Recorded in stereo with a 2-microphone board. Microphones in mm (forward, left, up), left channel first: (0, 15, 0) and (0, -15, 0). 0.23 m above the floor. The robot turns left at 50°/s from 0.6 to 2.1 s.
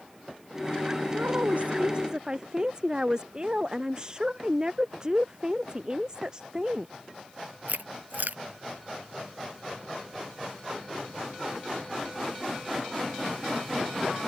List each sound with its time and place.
1.1 s a woman speaking: 105° right; by 6.9 s 155° right
7.7 s chewing: 75° right (ahead or behind)